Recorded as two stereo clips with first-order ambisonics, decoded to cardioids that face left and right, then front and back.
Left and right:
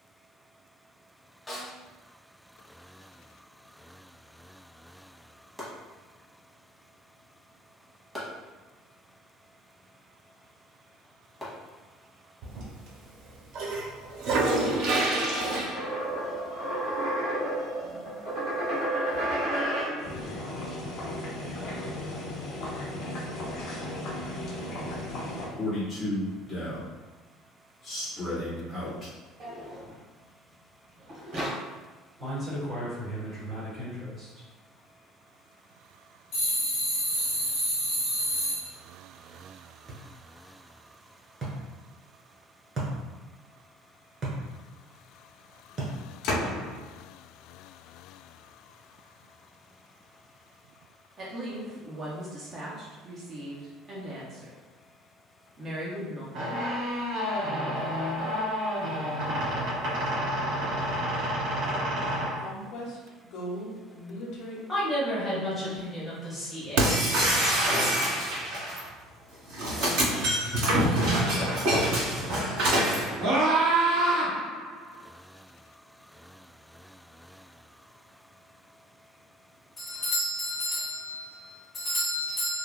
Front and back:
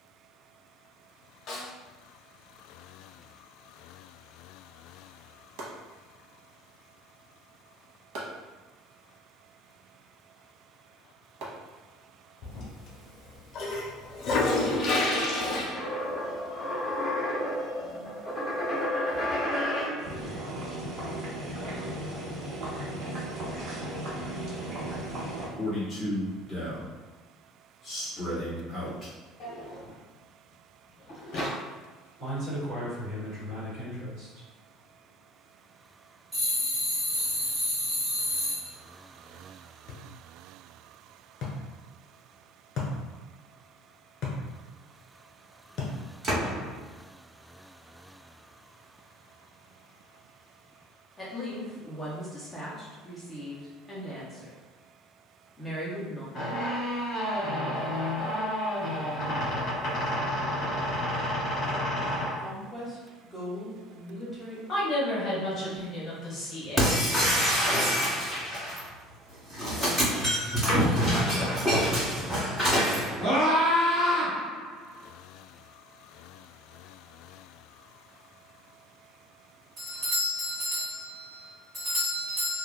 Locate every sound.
1.5 s a snare drum: 20° left, 0.5 m
5.6 s chopping: straight behind, 0.6 m
12.4 s a toilet flushing: 50° right, 0.5 m
15.8 s a dropped coin: 70° right, 1.4 m
20.0 s boiling: 135° left, 0.9 m
25.6 s a man speaking: 35° left, 1.2 m
29.4 s a drawer: 45° right, 1.1 m
32.2 s a man speaking: 155° right, 1.5 m
36.3 s a bell: 100° left, 1.4 m
39.9 s a thud: 35° right, 0.8 m
46.2 s a door slam: 115° left, 0.8 m
51.2 s a woman speaking: 70° right, 0.6 m
56.3 s a squeak: 60° right, 1.7 m
62.4 s a woman speaking: 80° left, 0.9 m
64.7 s a woman speaking: 5° left, 0.9 m
66.8 s breaking glass: 95° right, 1.7 m
73.2 s a scream: 115° right, 1.3 m
79.8 s a doorbell: 150° left, 1.7 m